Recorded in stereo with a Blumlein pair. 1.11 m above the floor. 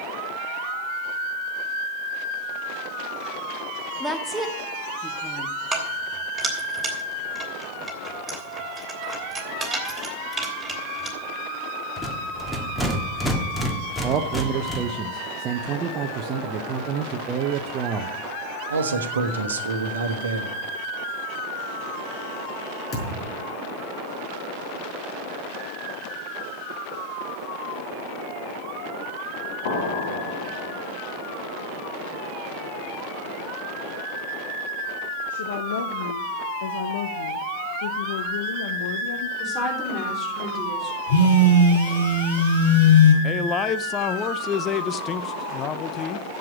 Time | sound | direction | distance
4.0 | a woman speaking | 5° left | 1.5 m
5.7 | keys jangling | 10° right | 3 m
12.0 | a rattle | 5° left | 1.6 m
14.0 | a man speaking | 30° right | 0.8 m
18.7 | a man speaking | 70° right | 1.2 m
22.9 | a thud | 30° left | 5.5 m
29.6 | an explosion | 50° left | 2 m
35.3 | a woman speaking | 60° left | 0.7 m
39.4 | a woman speaking | 20° left | 4 m
41.1 | a phone buzzing | 65° left | 2.5 m
43.2 | a man speaking | 25° left | 0.5 m